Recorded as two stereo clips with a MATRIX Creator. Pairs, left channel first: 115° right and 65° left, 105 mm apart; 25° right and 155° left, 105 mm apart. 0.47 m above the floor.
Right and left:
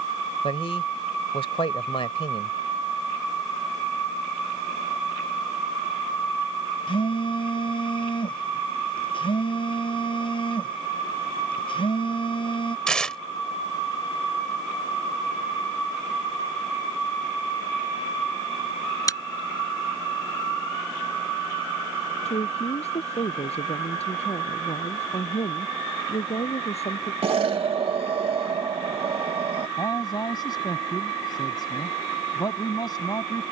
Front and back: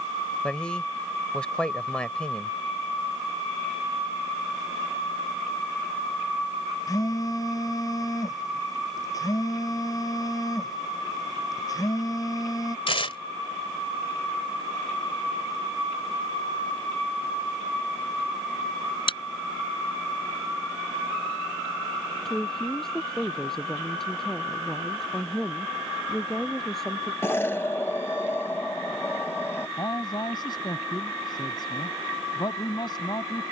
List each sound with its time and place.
0.4 s a man speaking: 100° right
6.9 s a phone buzzing: 80° right
12.9 s tearing paper: 30° right
19.1 s chewing: 55° right
22.2 s a woman speaking: 110° right
27.2 s an explosion: 45° left
29.8 s a man speaking: 65° right